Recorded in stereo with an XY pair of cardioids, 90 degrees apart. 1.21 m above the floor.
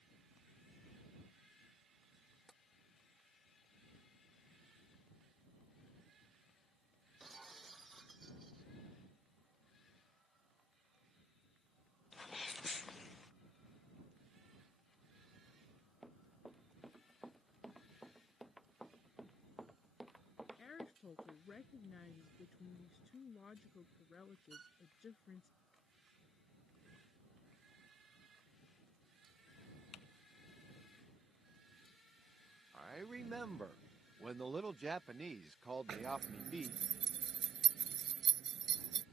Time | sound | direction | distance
2.5 | tapping | straight ahead | ?
7.2 | breaking glass | 20° right | ?
12.1 | a sneeze | 30° left | ?
16.0 | running footsteps | 5° right | ?
20.6 | a woman speaking | 50° left | ?
24.5 | a violin | 45° right | ?
29.9 | typing on a keyboard | 70° left | ?
32.7 | a man speaking | 30° right | ?
35.9 | a zipper | 60° right | ?